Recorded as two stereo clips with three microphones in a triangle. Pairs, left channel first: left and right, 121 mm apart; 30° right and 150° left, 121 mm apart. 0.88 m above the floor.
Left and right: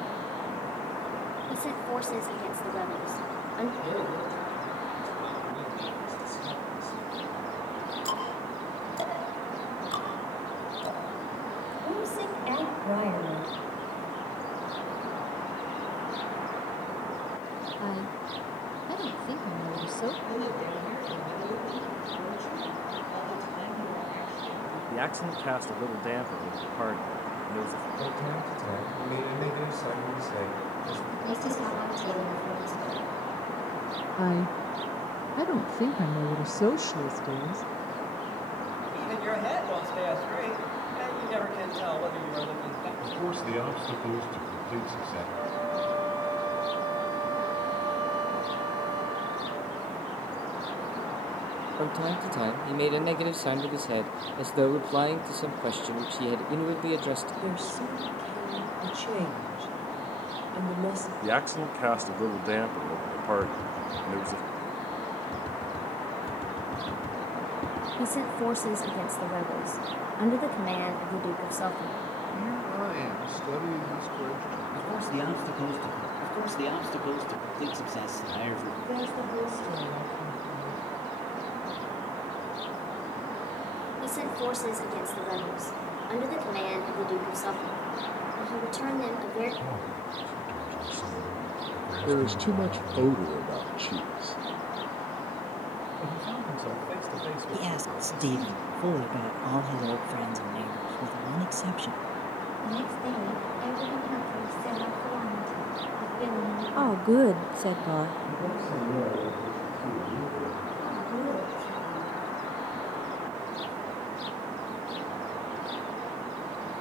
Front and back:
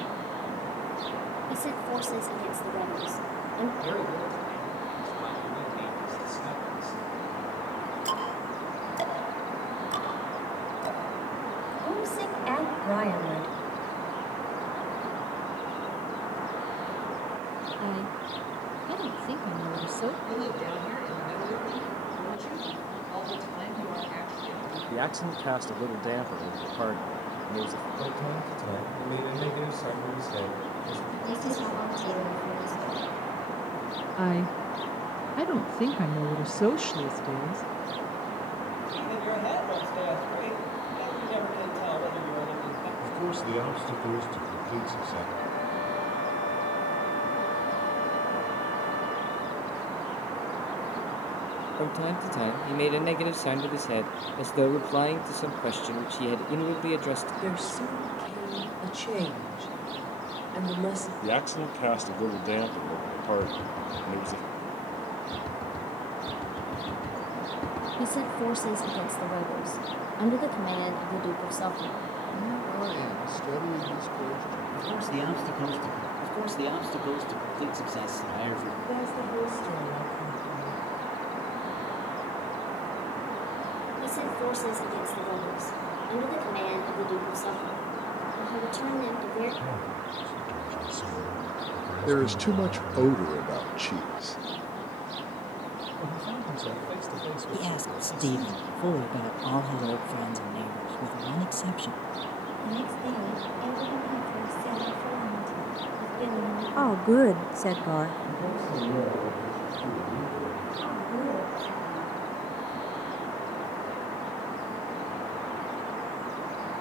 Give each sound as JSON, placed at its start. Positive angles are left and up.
{"t": 1.5, "sound": "a woman speaking", "azimuth_deg": 170, "distance_m": 2.0}
{"t": 3.8, "sound": "a man speaking", "azimuth_deg": 50, "distance_m": 8.0}
{"t": 8.1, "sound": "ticking", "azimuth_deg": 135, "distance_m": 5.0}
{"t": 11.8, "sound": "a woman speaking", "azimuth_deg": -115, "distance_m": 4.5}
{"t": 17.8, "sound": "a woman speaking", "azimuth_deg": 130, "distance_m": 0.7}
{"t": 20.2, "sound": "a woman speaking", "azimuth_deg": 65, "distance_m": 8.5}
{"t": 24.9, "sound": "a man speaking", "azimuth_deg": -160, "distance_m": 0.6}
{"t": 28.0, "sound": "a man speaking", "azimuth_deg": 30, "distance_m": 3.5}
{"t": 31.1, "sound": "a woman speaking", "azimuth_deg": 25, "distance_m": 9.5}
{"t": 34.2, "sound": "a woman speaking", "azimuth_deg": 50, "distance_m": 0.5}
{"t": 38.9, "sound": "a man speaking", "azimuth_deg": 0, "distance_m": 4.5}
{"t": 43.0, "sound": "a man speaking", "azimuth_deg": -170, "distance_m": 4.0}
{"t": 45.4, "sound": "a flute", "azimuth_deg": -35, "distance_m": 1.3}
{"t": 51.8, "sound": "a man speaking", "azimuth_deg": -50, "distance_m": 0.7}
{"t": 57.4, "sound": "a woman speaking", "azimuth_deg": -120, "distance_m": 2.5}
{"t": 61.2, "sound": "a man speaking", "azimuth_deg": -20, "distance_m": 0.8}
{"t": 63.4, "sound": "tapping", "azimuth_deg": 55, "distance_m": 2.0}
{"t": 68.0, "sound": "a woman speaking", "azimuth_deg": 20, "distance_m": 1.1}
{"t": 72.3, "sound": "a man speaking", "azimuth_deg": -20, "distance_m": 1.1}
{"t": 74.7, "sound": "a man speaking", "azimuth_deg": 160, "distance_m": 6.0}
{"t": 76.2, "sound": "a man speaking", "azimuth_deg": 110, "distance_m": 1.7}
{"t": 78.8, "sound": "a woman speaking", "azimuth_deg": -65, "distance_m": 3.5}
{"t": 84.0, "sound": "a woman speaking", "azimuth_deg": 0, "distance_m": 3.0}
{"t": 89.6, "sound": "a man speaking", "azimuth_deg": -165, "distance_m": 6.5}
{"t": 92.1, "sound": "a man speaking", "azimuth_deg": -120, "distance_m": 0.5}
{"t": 96.0, "sound": "a man speaking", "azimuth_deg": -165, "distance_m": 4.0}
{"t": 97.5, "sound": "a man speaking", "azimuth_deg": -70, "distance_m": 0.5}
{"t": 102.6, "sound": "a woman speaking", "azimuth_deg": 170, "distance_m": 3.5}
{"t": 106.8, "sound": "a woman speaking", "azimuth_deg": -90, "distance_m": 0.5}
{"t": 108.3, "sound": "a man speaking", "azimuth_deg": 15, "distance_m": 9.0}
{"t": 110.8, "sound": "a woman speaking", "azimuth_deg": 50, "distance_m": 8.0}